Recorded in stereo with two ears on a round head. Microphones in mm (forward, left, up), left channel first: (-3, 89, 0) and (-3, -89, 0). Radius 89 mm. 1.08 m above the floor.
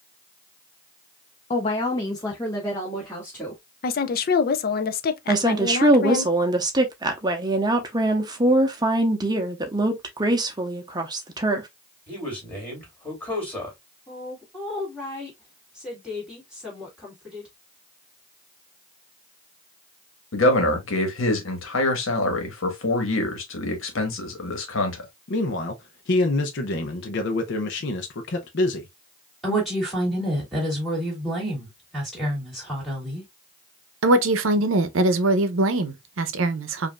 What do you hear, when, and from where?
1.5 s a woman speaking: 35° left (ahead or behind), 0.6 m; by 3.6 s 10° left (ahead or behind), 2 m
3.8 s a woman speaking: 50° left (ahead or behind), 0.5 m
5.3 s a woman speaking: 20° right (ahead or behind), 0.7 m
12.1 s a man speaking: 10° left (ahead or behind), 2.5 m
14.1 s a woman speaking: 5° right (ahead or behind), 2.5 m
20.3 s a man speaking: 70° left (ahead or behind), 1.3 m
25.3 s a man speaking: 60° left (ahead or behind), 0.7 m
29.4 s a woman speaking: centre (ahead or behind), 3 m
34.0 s a woman speaking: 70° right (ahead or behind), 0.7 m